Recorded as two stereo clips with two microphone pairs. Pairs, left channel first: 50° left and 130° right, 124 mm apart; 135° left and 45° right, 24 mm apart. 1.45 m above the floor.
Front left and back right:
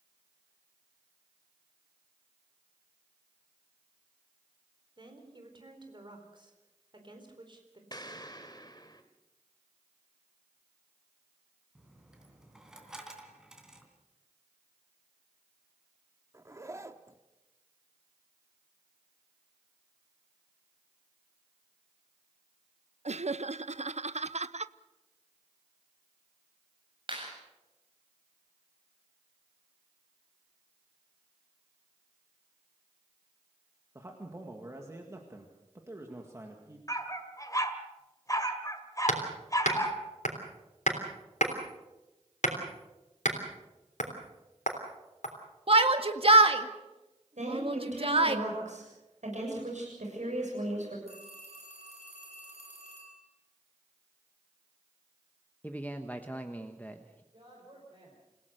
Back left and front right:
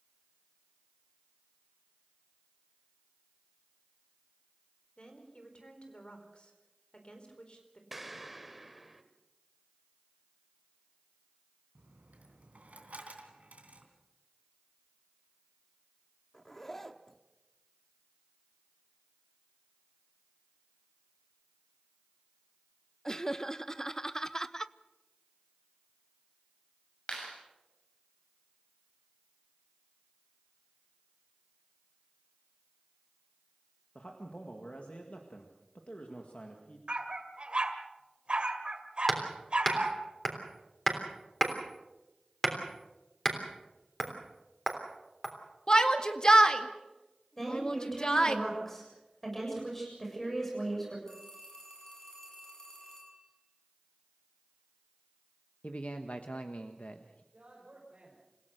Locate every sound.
5.0 s a woman speaking: straight behind, 4 m
7.9 s an explosion: 45° left, 1.3 m
11.8 s a dropped coin: 45° right, 3 m
16.3 s a zipper: 170° right, 1.0 m
23.1 s laughter: 155° right, 0.6 m
27.1 s a clap: 175° right, 7 m
34.0 s a man speaking: 165° left, 1.9 m
36.9 s a dog barking: 5° right, 1.8 m
39.1 s hammering: 60° left, 3.5 m
45.7 s a shout: 170° right, 1.8 m
47.4 s a woman speaking: 145° right, 7 m
51.1 s a phone ringing: 160° right, 7.5 m
55.6 s a man speaking: 125° left, 1.1 m
57.3 s a man speaking: 90° right, 5.5 m